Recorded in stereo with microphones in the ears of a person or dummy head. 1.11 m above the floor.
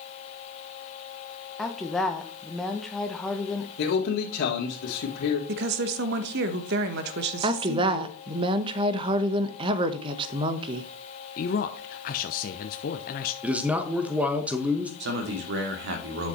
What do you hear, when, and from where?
1.6 s a woman speaking: 5° left (ahead or behind), 1.2 m
3.8 s a man speaking: 65° left (ahead or behind), 2 m
5.5 s a woman speaking: 65° right (ahead or behind), 1.1 m
7.4 s a woman speaking: 35° right (ahead or behind), 0.9 m
11.4 s a man speaking: 35° left (ahead or behind), 0.7 m
13.4 s a man speaking: 10° right (ahead or behind), 1.2 m
15.0 s a man speaking: 60° right (ahead or behind), 2.5 m